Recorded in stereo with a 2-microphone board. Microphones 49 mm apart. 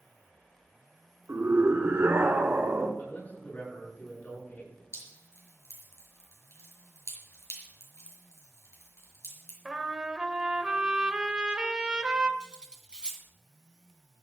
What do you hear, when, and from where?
1.3 s a scream: 60° right (ahead or behind), 2.5 m; by 2.9 s 55° right (ahead or behind), 3 m
3.0 s a man speaking: 40° left (ahead or behind), 9 m
4.9 s dripping: 80° left, 5.5 m
9.7 s a trumpet: 20° right (ahead or behind), 1.1 m
12.4 s cutlery clinking: 20° right (ahead or behind), 3 m